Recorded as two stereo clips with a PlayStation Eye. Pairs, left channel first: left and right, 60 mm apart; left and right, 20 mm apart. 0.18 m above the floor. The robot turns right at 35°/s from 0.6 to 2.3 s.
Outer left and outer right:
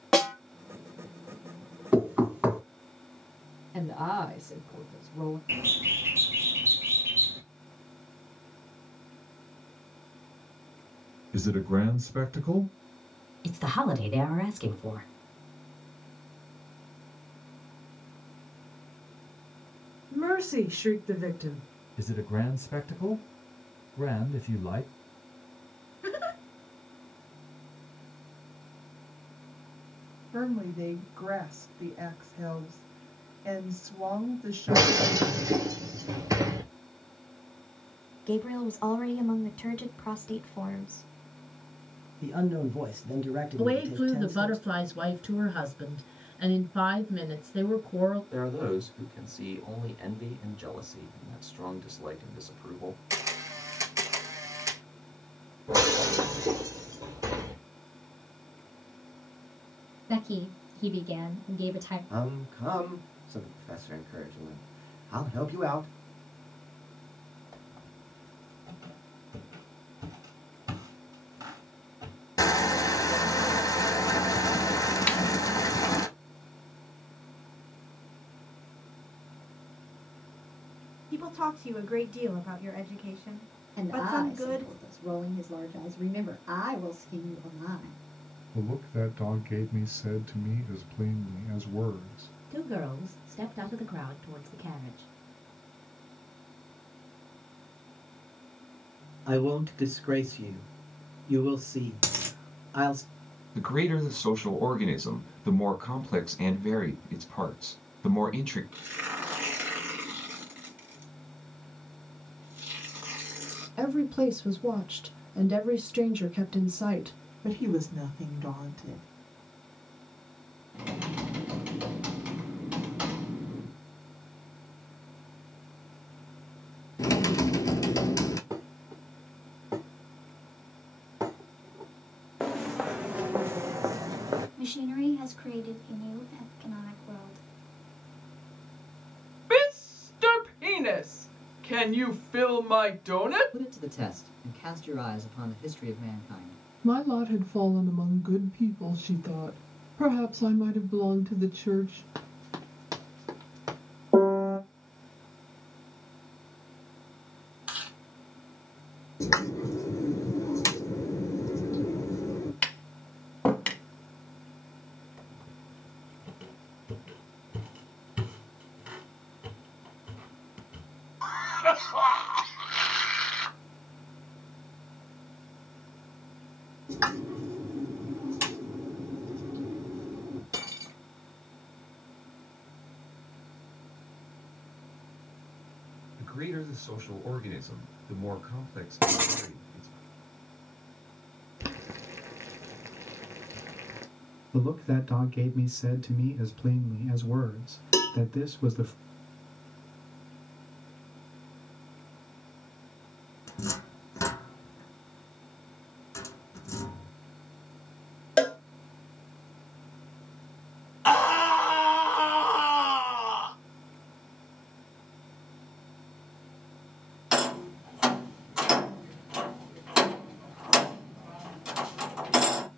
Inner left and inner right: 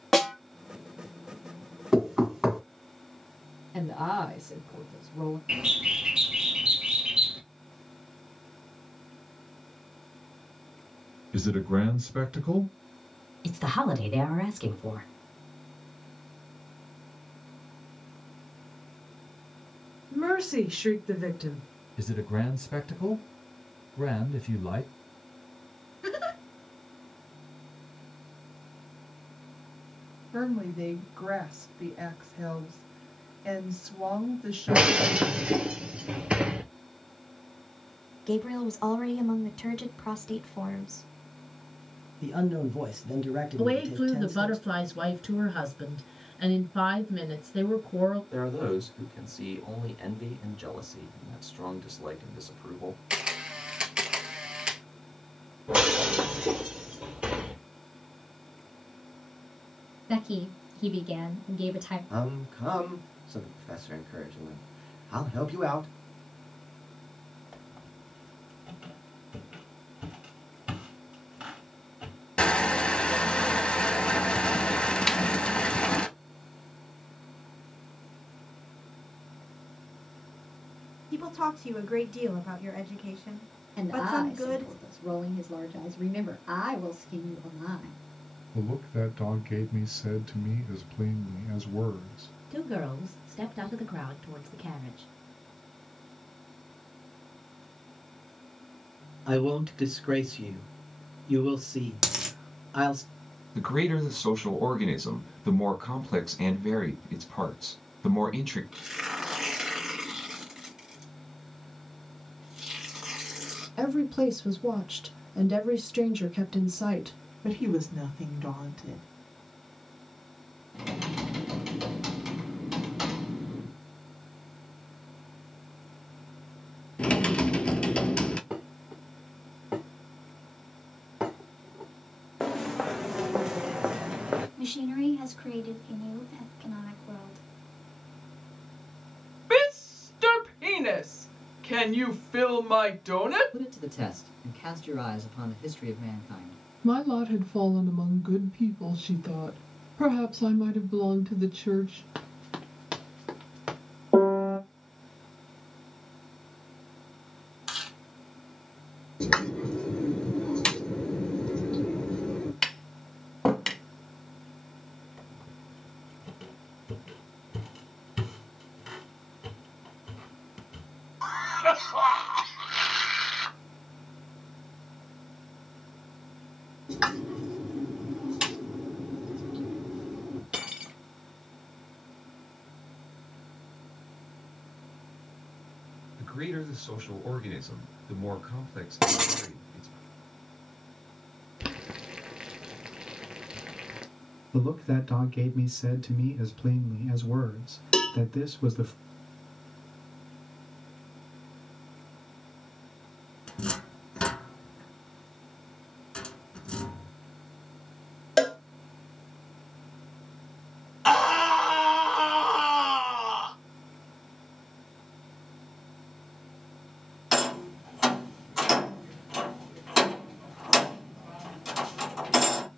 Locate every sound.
0.1 s a snare drum: 5° left (ahead or behind), 1.7 m
1.9 s knocking: 25° right (ahead or behind), 1.4 m; by 2.6 s 20° right (ahead or behind), 1.4 m
3.7 s a woman speaking: 10° right (ahead or behind), 1.3 m
5.5 s a bird: 50° right (ahead or behind), 0.9 m
11.3 s a man speaking: 55° right (ahead or behind), 2.5 m
13.4 s a woman speaking: centre (ahead or behind), 1.6 m
20.1 s a woman speaking: 45° right (ahead or behind), 2.0 m
22.0 s a man speaking: 35° left (ahead or behind), 1.6 m
26.0 s a giggle: 30° left (ahead or behind), 0.8 m
30.3 s a woman speaking: 55° right (ahead or behind), 2.5 m
34.7 s breaking glass: 75° right (ahead or behind), 0.8 m
38.3 s a woman speaking: 20° left (ahead or behind), 1.0 m
42.2 s a man speaking: 30° right (ahead or behind), 2 m
43.6 s a woman speaking: 15° right (ahead or behind), 2.5 m
48.3 s a man speaking: 20° right (ahead or behind), 1.9 m
53.1 s a camera shutter: 60° right (ahead or behind), 1.1 m
55.7 s breaking glass: 75° right (ahead or behind), 2 m
60.1 s a woman speaking: 55° right (ahead or behind), 2 m
62.1 s a man speaking: 40° right (ahead or behind), 2.5 m
67.5 s a squeak: 75° right (ahead or behind), 2 m
72.4 s crushing: 75° left (ahead or behind), 0.9 m
75.1 s a snare drum: 20° left (ahead or behind), 0.5 m
81.1 s a woman speaking: 20° right (ahead or behind), 1.7 m
83.8 s a woman speaking: 55° right (ahead or behind), 2.5 m
88.5 s a man speaking: 25° right (ahead or behind), 2 m
92.5 s a woman speaking: 40° right (ahead or behind), 2.5 m
99.3 s a man speaking: 40° right (ahead or behind), 1.7 m
102.0 s a dropped coin: 35° right (ahead or behind), 1.4 m
103.5 s a man speaking: 10° left (ahead or behind), 1.4 m
108.7 s tearing paper: 30° right (ahead or behind), 2 m
113.8 s a woman speaking: 20° right (ahead or behind), 1.6 m
117.4 s a woman speaking: 55° right (ahead or behind), 2.5 m
120.7 s typing on a keyboard: 20° right (ahead or behind), 1.5 m
127.0 s typing on a keyboard: 70° left (ahead or behind), 0.5 m
128.5 s dishes clattering: 60° right (ahead or behind), 2.0 m
132.4 s footsteps: 5° left (ahead or behind), 0.9 m; by 134.5 s 80° right, 0.7 m
134.6 s a woman speaking: 15° right (ahead or behind), 2 m
139.5 s a shout: 15° right (ahead or behind), 1.7 m
143.5 s a man speaking: 10° right (ahead or behind), 2 m
146.8 s a woman speaking: 35° right (ahead or behind), 1.6 m
152.2 s running footsteps: 70° right (ahead or behind), 1.1 m; by 153.8 s 80° right, 2 m
154.1 s a piano: 75° right (ahead or behind), 1.4 m
157.7 s chewing: 20° right (ahead or behind), 1.0 m
159.2 s a pop: 60° left (ahead or behind), 0.6 m
162.6 s tapping: 20° left (ahead or behind), 1.2 m
165.2 s a squeak: 20° right (ahead or behind), 2.0 m
171.2 s a cough: 15° left (ahead or behind), 1.0 m
176.9 s a pop: 45° right (ahead or behind), 1.7 m
180.5 s cutlery clinking: 65° right (ahead or behind), 2 m
186.2 s a man speaking: 55° right (ahead or behind), 2.5 m
189.0 s writing: 35° right (ahead or behind), 1.0 m
191.6 s boiling: 50° right (ahead or behind), 0.6 m
194.5 s a man speaking: 10° right (ahead or behind), 2 m
197.9 s a cowbell: 50° left (ahead or behind), 0.7 m
203.5 s a cupboard door: 55° left (ahead or behind), 0.6 m
208.4 s a cowbell: 20° left (ahead or behind), 0.7 m
211.1 s a scream: 20° left (ahead or behind), 1.1 m
217.3 s a rattle: 10° right (ahead or behind), 1.2 m